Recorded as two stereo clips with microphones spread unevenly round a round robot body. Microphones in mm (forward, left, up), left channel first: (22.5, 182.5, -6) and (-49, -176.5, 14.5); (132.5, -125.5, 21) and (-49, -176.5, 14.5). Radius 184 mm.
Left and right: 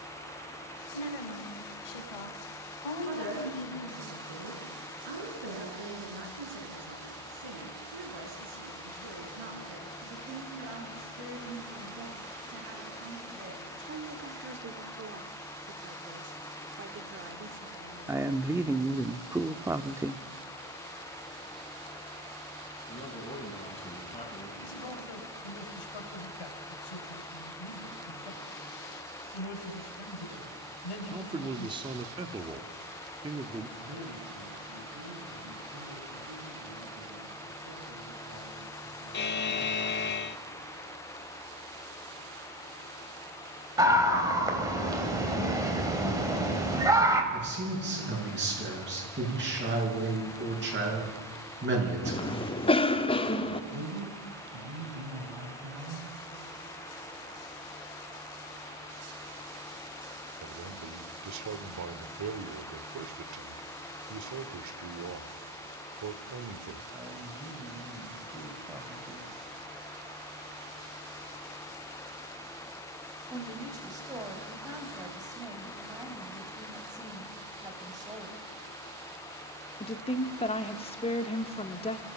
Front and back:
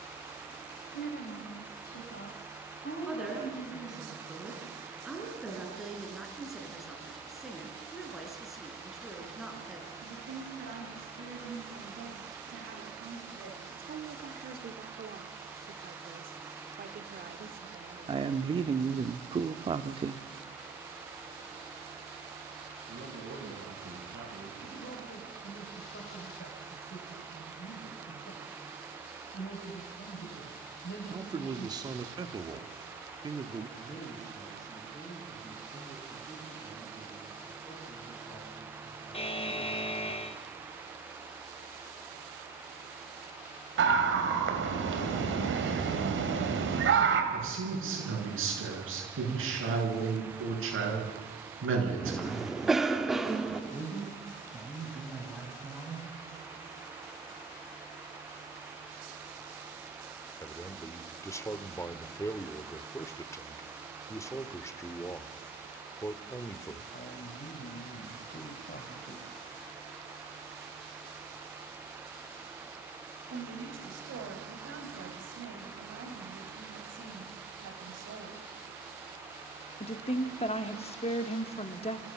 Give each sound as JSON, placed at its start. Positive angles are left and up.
{"t": 0.9, "sound": "a woman speaking", "azimuth_deg": 65, "distance_m": 2.5}
{"t": 3.0, "sound": "a woman speaking", "azimuth_deg": -80, "distance_m": 5.0}
{"t": 5.8, "sound": "a woman speaking", "azimuth_deg": -75, "distance_m": 5.5}
{"t": 10.0, "sound": "a woman speaking", "azimuth_deg": -160, "distance_m": 8.0}
{"t": 13.7, "sound": "a woman speaking", "azimuth_deg": -155, "distance_m": 1.6}
{"t": 18.1, "sound": "a man speaking", "azimuth_deg": 175, "distance_m": 0.7}
{"t": 22.9, "sound": "a man speaking", "azimuth_deg": 150, "distance_m": 4.0}
{"t": 24.6, "sound": "a man speaking", "azimuth_deg": 70, "distance_m": 3.5}
{"t": 31.1, "sound": "a man speaking", "azimuth_deg": -165, "distance_m": 1.1}
{"t": 33.8, "sound": "a man speaking", "azimuth_deg": -60, "distance_m": 6.0}
{"t": 39.1, "sound": "a buzzer", "azimuth_deg": 55, "distance_m": 0.7}
{"t": 43.8, "sound": "a scream", "azimuth_deg": 175, "distance_m": 3.5}
{"t": 47.3, "sound": "a man speaking", "azimuth_deg": -165, "distance_m": 8.5}
{"t": 52.1, "sound": "a cough", "azimuth_deg": 115, "distance_m": 0.9}
{"t": 53.7, "sound": "a man speaking", "azimuth_deg": -80, "distance_m": 4.0}
{"t": 60.4, "sound": "a man speaking", "azimuth_deg": -60, "distance_m": 1.5}
{"t": 66.9, "sound": "a man speaking", "azimuth_deg": -20, "distance_m": 3.0}
{"t": 73.3, "sound": "a woman speaking", "azimuth_deg": 180, "distance_m": 3.5}
{"t": 79.8, "sound": "a woman speaking", "azimuth_deg": 25, "distance_m": 1.0}